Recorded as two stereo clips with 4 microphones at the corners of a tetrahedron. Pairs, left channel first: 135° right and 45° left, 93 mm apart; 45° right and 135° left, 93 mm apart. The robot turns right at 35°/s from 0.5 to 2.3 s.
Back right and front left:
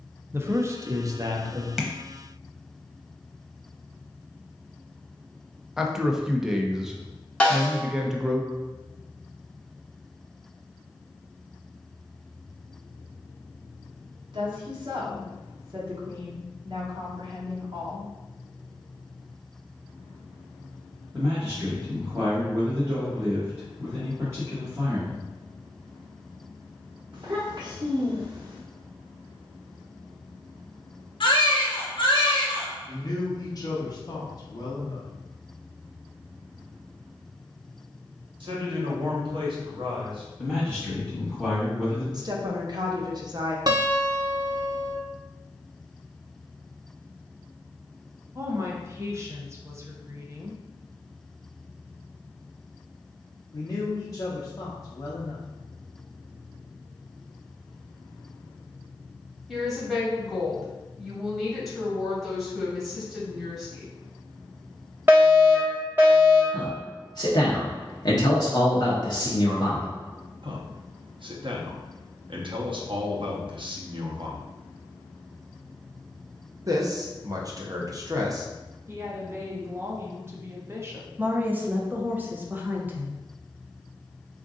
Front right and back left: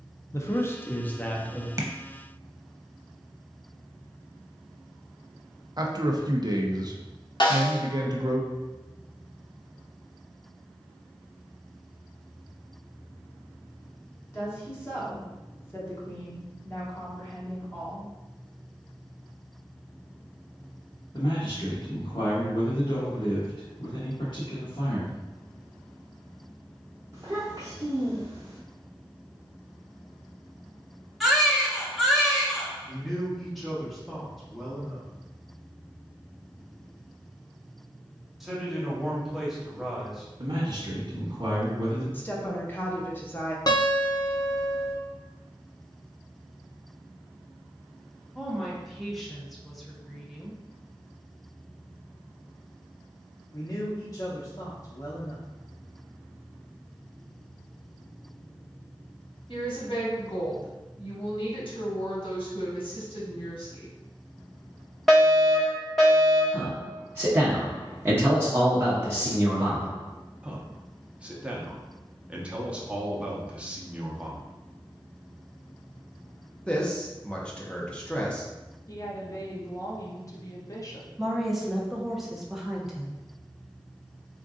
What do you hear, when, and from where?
0.3 s a man speaking: 5° right, 0.5 m; by 1.7 s 35° left, 0.5 m
1.8 s tapping: 125° left, 0.6 m; by 1.9 s 130° left, 0.6 m
5.8 s a man speaking: 125° left, 0.6 m
7.4 s a snare drum: 60° right, 1.0 m
14.3 s a woman speaking: 15° left, 1.5 m
21.1 s a man speaking: 15° right, 1.2 m
27.1 s a child speaking: 85° left, 0.8 m
31.2 s a baby crying: 135° right, 0.9 m
32.9 s a man speaking: 135° right, 1.1 m
38.4 s a man speaking: 45° left, 1.3 m
40.4 s a man speaking: 145° left, 1.4 m
42.1 s a woman speaking: 15° left, 0.8 m
43.7 s a guitar: straight ahead, 0.7 m
48.4 s a woman speaking: 40° left, 0.8 m
53.5 s a man speaking: 85° right, 0.8 m
59.5 s a woman speaking: 40° right, 1.7 m
65.1 s a fire alarm: 40° left, 1.6 m
66.5 s a man speaking: 170° right, 0.8 m
70.4 s a man speaking: 60° left, 0.8 m
76.7 s a man speaking: 25° left, 0.6 m
78.9 s a woman speaking: 10° right, 0.8 m
81.2 s a woman speaking: 50° left, 0.7 m